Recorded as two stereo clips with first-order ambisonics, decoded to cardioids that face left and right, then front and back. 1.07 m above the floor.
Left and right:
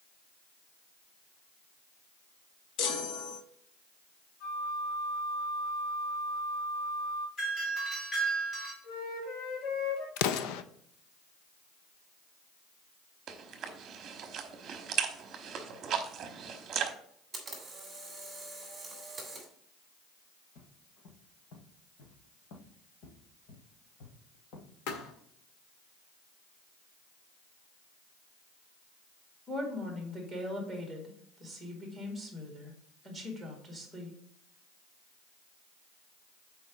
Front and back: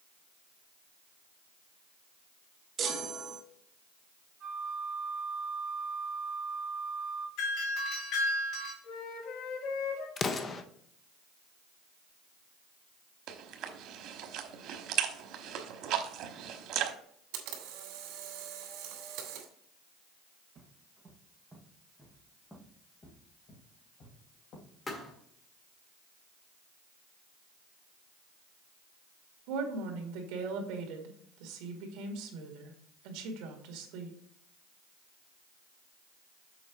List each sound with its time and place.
2.8 s a chime: 120° left, 1.2 m
4.4 s a flute: 120° left, 3 m
7.4 s a doorbell: 30° left, 4 m
8.8 s a flute: 35° left, 5 m
10.2 s an explosion: 70° left, 0.6 m
13.3 s chewing: 145° right, 1.1 m
17.3 s a camera shutter: 170° right, 2.5 m
20.6 s footsteps: 115° left, 3.5 m; by 24.7 s 45° left, 3 m
24.9 s a thud: 75° left, 1.4 m
29.5 s a woman speaking: straight behind, 2.0 m